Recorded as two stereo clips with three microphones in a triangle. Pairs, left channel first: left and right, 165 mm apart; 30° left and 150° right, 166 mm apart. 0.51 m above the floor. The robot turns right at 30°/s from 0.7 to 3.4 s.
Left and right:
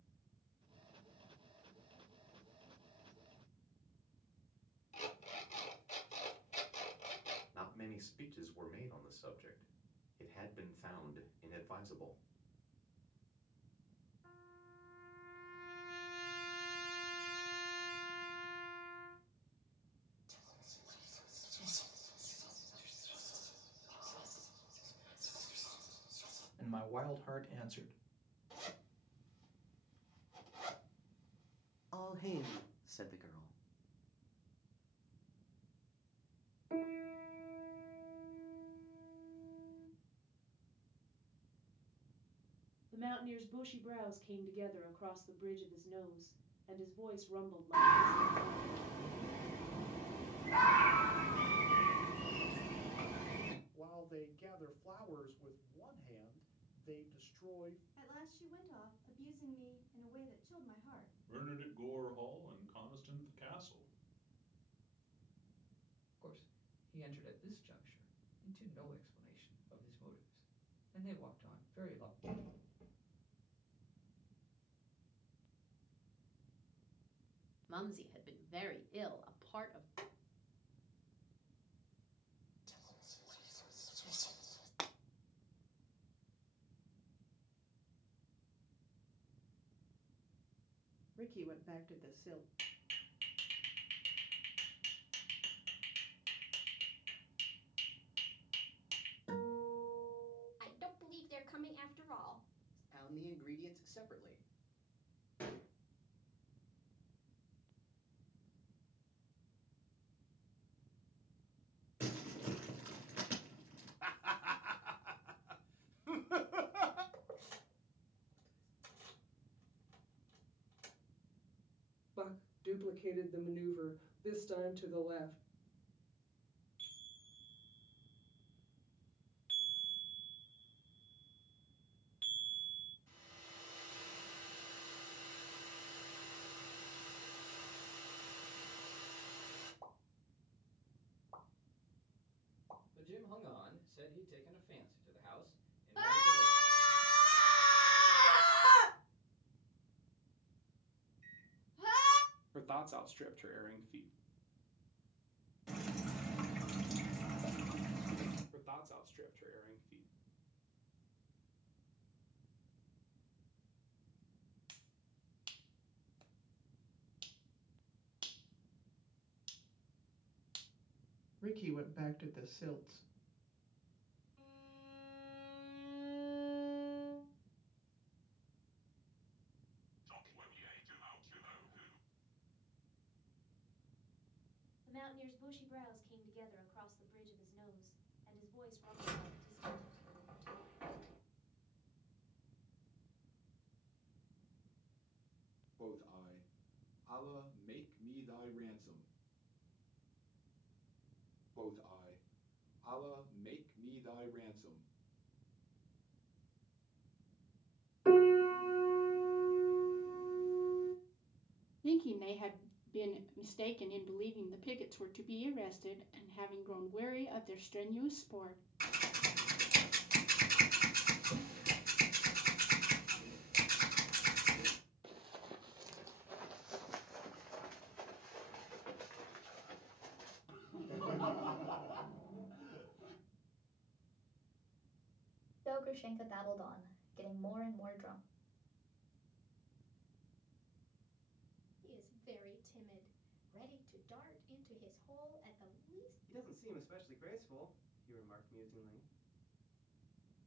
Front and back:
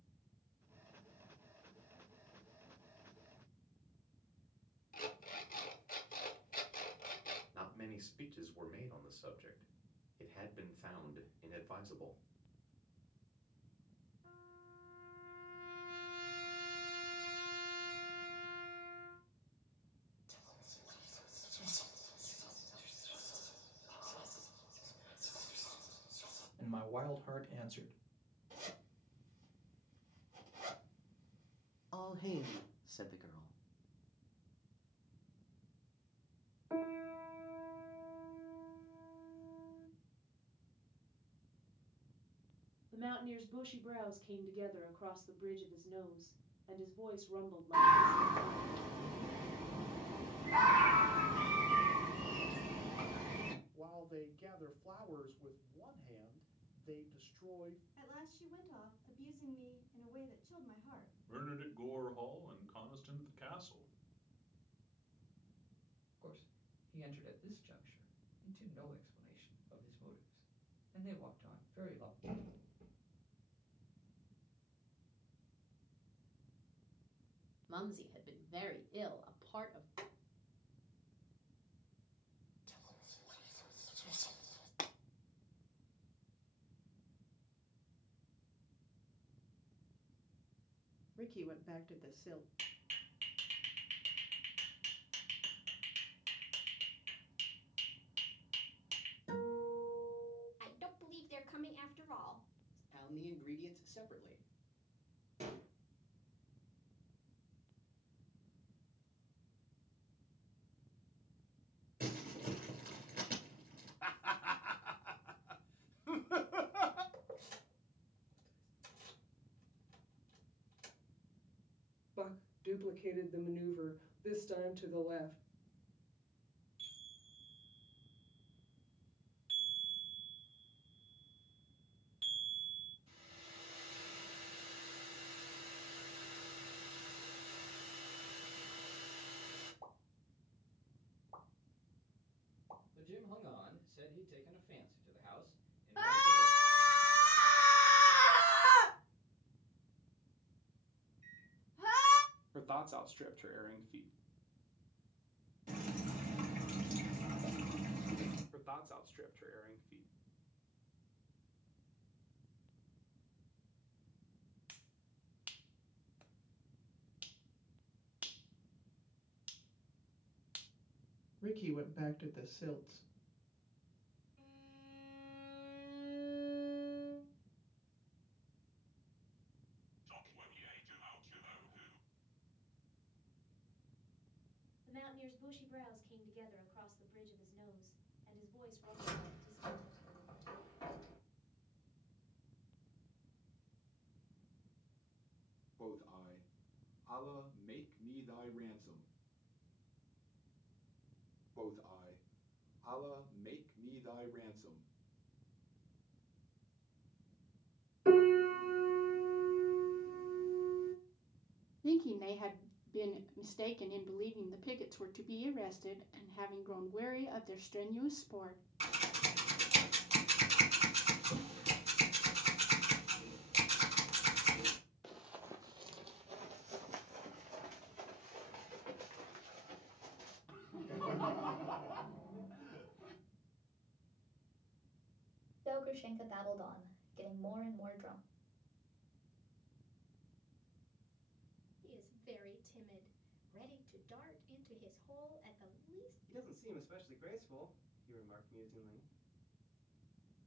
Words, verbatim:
Not many speeches were made on the subject. It had been found inadvisable. And my wild heart answered, "All hail," said the girl. The mountaineer's bushy brows came together across the bridge of his nose, and his voice rumbled like a While they gather flowers with one hand, they destroy. At last she went off, abusing me in a way that chilled my heart. Bernadette Gore Hall and Coniston at the castle. Of course, he entered at this juncture into no explanation of his motives, and they walked on very lovingly. Mumsy had been very ill, a part of... Ricky went back to the sill. I don't believe they're coming after all. Pound the ingredients separately. Buck duplicated the maneuver, this time to the left. But Jim hung on, said he'd taken a fancy to the house, and ah! Her thoughts outstripped her erring feet. Her thoughts outstripped her erring feet. Ricky went back to the silts. The mountaineer's bushy brows came together across the bridge of his nose, and his voice rumbled out distant. Quoth I, Allah make me thy ransom. Quoth I, Allah make me thy ransom. Thinking they had been mistaken in believing the pickets were to be arrested, and having grown weary of their strenuous sport, Though Grushenka babbled on, getting more and more drunk. He is very timid, ready to dart into his hole at the least. He doesn't seem especially graceful, he remarked musingly.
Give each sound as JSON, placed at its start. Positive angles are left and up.
{"t": 4.9, "sound": "an alarm clock", "azimuth_deg": 50, "distance_m": 0.8}
{"t": 7.5, "sound": "a man speaking", "azimuth_deg": 160, "distance_m": 2.0}
{"t": 14.2, "sound": "a trumpet", "azimuth_deg": 180, "distance_m": 2.0}
{"t": 20.3, "sound": "whispering", "azimuth_deg": -35, "distance_m": 1.3}
{"t": 26.6, "sound": "a man speaking", "azimuth_deg": -175, "distance_m": 1.6}
{"t": 28.5, "sound": "a zipper", "azimuth_deg": 180, "distance_m": 3.0}
{"t": 31.9, "sound": "a man speaking", "azimuth_deg": 45, "distance_m": 0.7}
{"t": 36.7, "sound": "a piano", "azimuth_deg": -75, "distance_m": 0.6}
{"t": 42.9, "sound": "a woman speaking", "azimuth_deg": -110, "distance_m": 1.0}
{"t": 47.7, "sound": "a scream", "azimuth_deg": 160, "distance_m": 2.5}
{"t": 53.7, "sound": "a man speaking", "azimuth_deg": 155, "distance_m": 1.6}
{"t": 58.0, "sound": "a woman speaking", "azimuth_deg": 40, "distance_m": 1.4}
{"t": 61.2, "sound": "a man speaking", "azimuth_deg": -65, "distance_m": 1.3}
{"t": 66.2, "sound": "a man speaking", "azimuth_deg": 170, "distance_m": 2.5}
{"t": 72.2, "sound": "a thud", "azimuth_deg": 175, "distance_m": 3.5}
{"t": 77.7, "sound": "a woman speaking", "azimuth_deg": -165, "distance_m": 0.9}
{"t": 80.0, "sound": "boiling", "azimuth_deg": 160, "distance_m": 2.5}
{"t": 82.7, "sound": "whispering", "azimuth_deg": 95, "distance_m": 0.6}
{"t": 84.8, "sound": "breaking glass", "azimuth_deg": 0, "distance_m": 0.5}
{"t": 91.2, "sound": "a woman speaking", "azimuth_deg": -50, "distance_m": 0.8}
{"t": 92.6, "sound": "a clap", "azimuth_deg": -125, "distance_m": 1.3}
{"t": 99.3, "sound": "a guitar", "azimuth_deg": -170, "distance_m": 3.0}
{"t": 100.6, "sound": "a woman speaking", "azimuth_deg": 40, "distance_m": 1.1}
{"t": 102.9, "sound": "a man speaking", "azimuth_deg": 30, "distance_m": 1.0}
{"t": 105.4, "sound": "a gunshot", "azimuth_deg": 170, "distance_m": 1.4}
{"t": 112.0, "sound": "crumpling", "azimuth_deg": -165, "distance_m": 2.5}
{"t": 114.0, "sound": "laughter", "azimuth_deg": -30, "distance_m": 0.7}
{"t": 117.1, "sound": "keys jangling", "azimuth_deg": -165, "distance_m": 2.0}
{"t": 122.2, "sound": "a woman speaking", "azimuth_deg": -140, "distance_m": 1.3}
{"t": 126.8, "sound": "a chime", "azimuth_deg": 170, "distance_m": 1.7}
{"t": 133.1, "sound": "a hair dryer", "azimuth_deg": 165, "distance_m": 3.0}
{"t": 139.8, "sound": "a pop", "azimuth_deg": -160, "distance_m": 2.5}
{"t": 142.9, "sound": "a man speaking", "azimuth_deg": -150, "distance_m": 2.0}
{"t": 146.0, "sound": "a shout", "azimuth_deg": 90, "distance_m": 1.1}
{"t": 151.2, "sound": "a microwave", "azimuth_deg": -120, "distance_m": 1.4}
{"t": 152.5, "sound": "a man speaking", "azimuth_deg": -115, "distance_m": 0.8}
{"t": 155.7, "sound": "dripping", "azimuth_deg": 180, "distance_m": 1.3}
{"t": 158.5, "sound": "a man speaking", "azimuth_deg": -70, "distance_m": 1.1}
{"t": 164.7, "sound": "a finger snap", "azimuth_deg": -80, "distance_m": 0.5}
{"t": 171.4, "sound": "a woman speaking", "azimuth_deg": -10, "distance_m": 1.4}
{"t": 174.4, "sound": "a violin", "azimuth_deg": -170, "distance_m": 3.0}
{"t": 180.1, "sound": "whispering", "azimuth_deg": -140, "distance_m": 0.9}
{"t": 184.9, "sound": "a woman speaking", "azimuth_deg": 175, "distance_m": 3.5}
{"t": 188.8, "sound": "a cupboard door", "azimuth_deg": -15, "distance_m": 1.2}
{"t": 195.8, "sound": "a man speaking", "azimuth_deg": -40, "distance_m": 1.1}
{"t": 201.6, "sound": "a man speaking", "azimuth_deg": -100, "distance_m": 1.1}
{"t": 208.1, "sound": "a piano", "azimuth_deg": -175, "distance_m": 3.0}
{"t": 211.8, "sound": "a woman speaking", "azimuth_deg": 75, "distance_m": 0.8}
{"t": 218.8, "sound": "scissors", "azimuth_deg": -105, "distance_m": 0.9}
{"t": 225.0, "sound": "running footsteps", "azimuth_deg": -55, "distance_m": 0.6}
{"t": 230.5, "sound": "laughter", "azimuth_deg": 105, "distance_m": 1.4}
{"t": 235.7, "sound": "a woman speaking", "azimuth_deg": 165, "distance_m": 2.5}
{"t": 241.8, "sound": "a woman speaking", "azimuth_deg": -160, "distance_m": 2.5}
{"t": 246.3, "sound": "a man speaking", "azimuth_deg": 165, "distance_m": 3.0}